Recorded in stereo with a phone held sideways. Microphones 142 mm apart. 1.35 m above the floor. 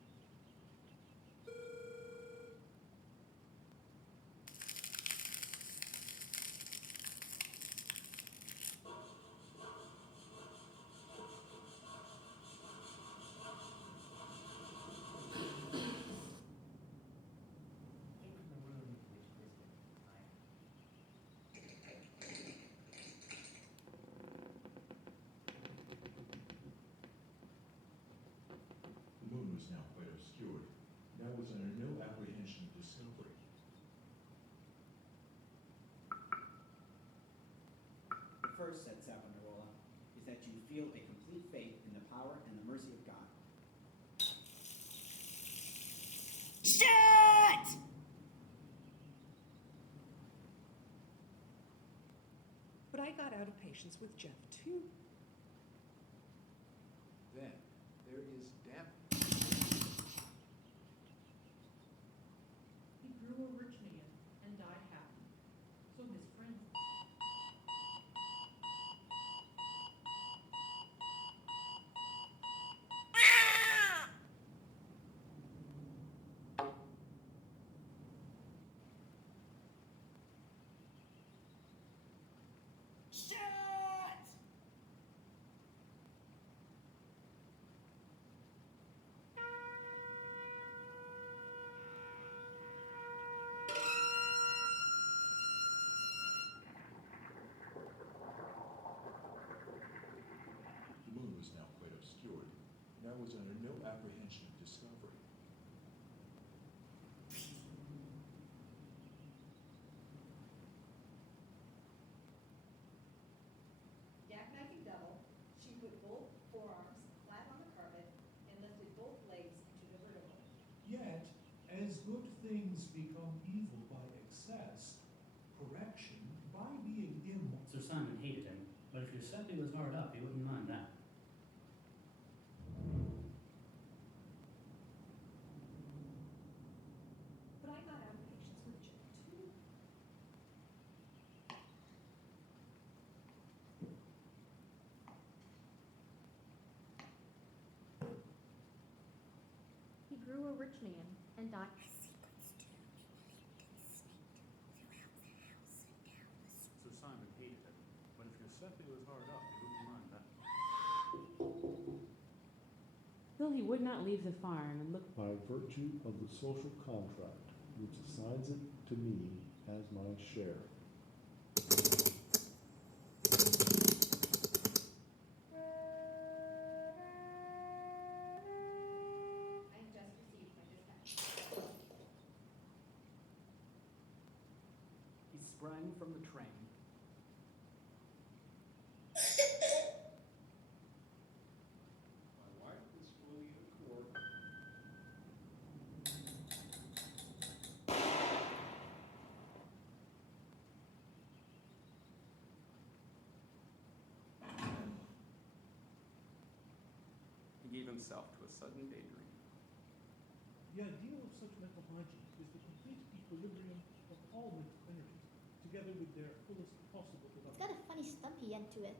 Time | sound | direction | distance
1.5 | a phone ringing | centre (ahead or behind) | 2.5 m
4.5 | a crack | 75° left (ahead or behind) | 0.6 m
8.8 | dishes clattering | 45° left (ahead or behind) | 1.9 m
15.3 | throat clearing | 30° right (ahead or behind) | 0.9 m
18.2 | a man speaking | 15° right (ahead or behind) | 4 m
21.5 | crushing | 35° right (ahead or behind) | 4.5 m
23.8 | a squeak | 40° right (ahead or behind) | 0.6 m
29.2 | a man speaking | 75° right (ahead or behind) | 4 m
36.1 | knocking | 15° left (ahead or behind) | 1.0 m
38.4 | a man speaking | 80° left | 1.5 m
44.2 | a running tap | 55° left (ahead or behind) | 0.8 m
46.6 | a shout | 65° left (ahead or behind) | 0.7 m
52.9 | a woman speaking | 60° left (ahead or behind) | 0.8 m
57.3 | a man speaking | 5° left (ahead or behind) | 1.8 m
59.1 | a drill | 60° right (ahead or behind) | 1.1 m
63.0 | a woman speaking | 70° right (ahead or behind) | 3 m
66.7 | an alarm clock | 45° left (ahead or behind) | 0.5 m
73.1 | a baby crying | 10° left (ahead or behind) | 0.7 m
76.6 | a thud | 5° left (ahead or behind) | 1.2 m
83.1 | a shout | 45° left (ahead or behind) | 1.6 m
89.4 | a trumpet | 60° right (ahead or behind) | 1.2 m
93.7 | a violin | 70° right (ahead or behind) | 1.6 m
96.5 | boiling | 75° left (ahead or behind) | 2.5 m
101.0 | a man speaking | 40° right (ahead or behind) | 1.9 m
107.3 | a clunk | 5° left (ahead or behind) | 3 m
114.3 | a woman speaking | 60° right (ahead or behind) | 4.5 m
120.8 | a man speaking | 75° right (ahead or behind) | 2.5 m
127.7 | a man speaking | 80° right | 3 m
132.6 | a whoosh | 85° right | 6 m
137.6 | a woman speaking | 45° left (ahead or behind) | 2 m
141.5 | chopping | 5° left (ahead or behind) | 2 m
148.0 | a splash | 20° right (ahead or behind) | 1.7 m
150.1 | a woman speaking | centre (ahead or behind) | 0.9 m
151.8 | whispering | 85° right | 0.7 m
156.8 | a man speaking | 20° left (ahead or behind) | 1.5 m
159.2 | a scream | 60° left (ahead or behind) | 1.9 m
161.1 | knocking | 65° right (ahead or behind) | 0.7 m
163.4 | a woman speaking | 20° left (ahead or behind) | 0.7 m
165.2 | a man speaking | 50° left (ahead or behind) | 1.0 m
171.6 | a camera shutter | 20° right (ahead or behind) | 0.5 m
175.5 | a flute | 85° left | 1.0 m
179.7 | a woman speaking | 80° right | 5.5 m
181.1 | breaking glass | 50° right (ahead or behind) | 2.5 m
185.3 | a man speaking | 10° right (ahead or behind) | 1.6 m
189.2 | a baby crying | 60° right (ahead or behind) | 1.8 m
192.4 | a man speaking | 65° right (ahead or behind) | 2.5 m
194.1 | a piano | 15° left (ahead or behind) | 1.3 m
196.1 | ticking | 10° right (ahead or behind) | 4 m
197.9 | an explosion | 50° left (ahead or behind) | 1.2 m
204.4 | a thud | 5° right (ahead or behind) | 3.5 m
207.6 | a man speaking | 15° right (ahead or behind) | 1.3 m
210.7 | a man speaking | 75° left (ahead or behind) | 1.2 m
217.5 | a woman speaking | 45° right (ahead or behind) | 1.1 m